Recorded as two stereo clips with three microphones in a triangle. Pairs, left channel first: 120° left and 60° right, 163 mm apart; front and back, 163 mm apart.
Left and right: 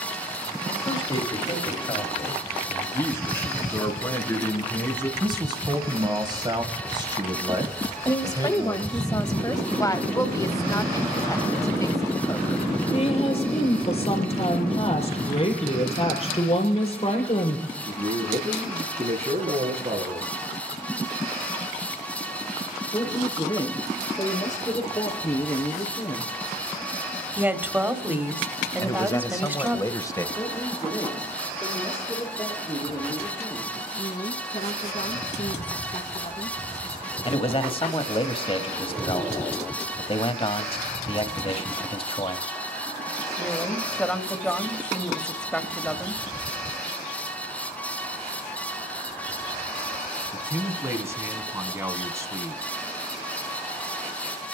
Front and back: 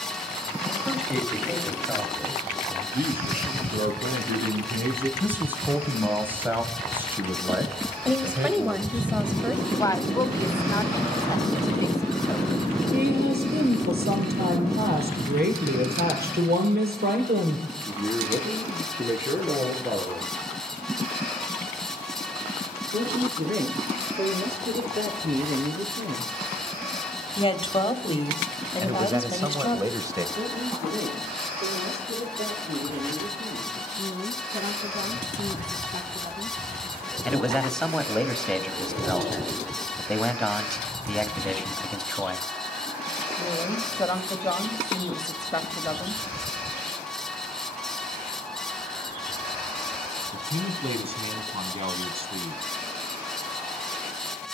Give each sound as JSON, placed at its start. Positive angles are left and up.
{"t": 0.7, "sound": "a man speaking", "azimuth_deg": 95, "distance_m": 1.7}
{"t": 2.9, "sound": "a man speaking", "azimuth_deg": -165, "distance_m": 4.0}
{"t": 5.2, "sound": "a man speaking", "azimuth_deg": -105, "distance_m": 1.8}
{"t": 8.1, "sound": "a woman speaking", "azimuth_deg": 110, "distance_m": 1.0}
{"t": 9.8, "sound": "a woman speaking", "azimuth_deg": 60, "distance_m": 1.3}
{"t": 12.9, "sound": "a woman speaking", "azimuth_deg": 170, "distance_m": 5.5}
{"t": 17.8, "sound": "a man speaking", "azimuth_deg": -105, "distance_m": 5.0}
{"t": 22.9, "sound": "a woman speaking", "azimuth_deg": -175, "distance_m": 5.0}
{"t": 27.4, "sound": "a woman speaking", "azimuth_deg": 10, "distance_m": 1.3}
{"t": 28.8, "sound": "a man speaking", "azimuth_deg": 150, "distance_m": 1.0}
{"t": 30.4, "sound": "a woman speaking", "azimuth_deg": -165, "distance_m": 9.0}
{"t": 34.0, "sound": "a woman speaking", "azimuth_deg": 155, "distance_m": 2.5}
{"t": 37.2, "sound": "a man speaking", "azimuth_deg": 85, "distance_m": 1.2}
{"t": 43.4, "sound": "a woman speaking", "azimuth_deg": 45, "distance_m": 1.0}
{"t": 50.3, "sound": "a man speaking", "azimuth_deg": -130, "distance_m": 2.5}